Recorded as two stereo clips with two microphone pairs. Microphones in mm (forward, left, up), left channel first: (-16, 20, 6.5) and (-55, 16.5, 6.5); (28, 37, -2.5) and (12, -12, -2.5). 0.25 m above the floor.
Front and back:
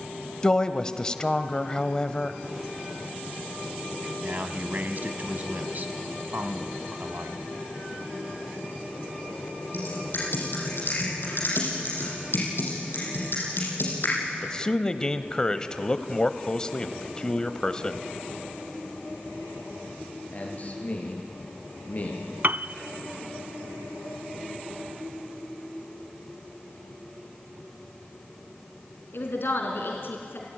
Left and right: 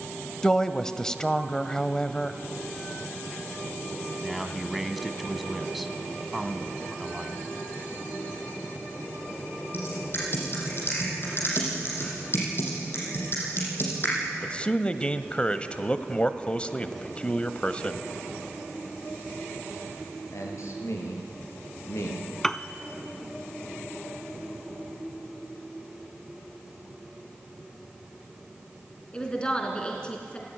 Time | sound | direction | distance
0.4 | a woman speaking | 30° left | 0.9 m
4.2 | a man speaking | 165° left | 1.7 m
9.7 | typing on a keyboard | 30° left | 7 m
14.4 | a man speaking | 50° left | 0.9 m
20.3 | a man speaking | 55° left | 5 m
22.4 | a piano | 155° left | 0.6 m
29.1 | a woman speaking | 5° left | 3 m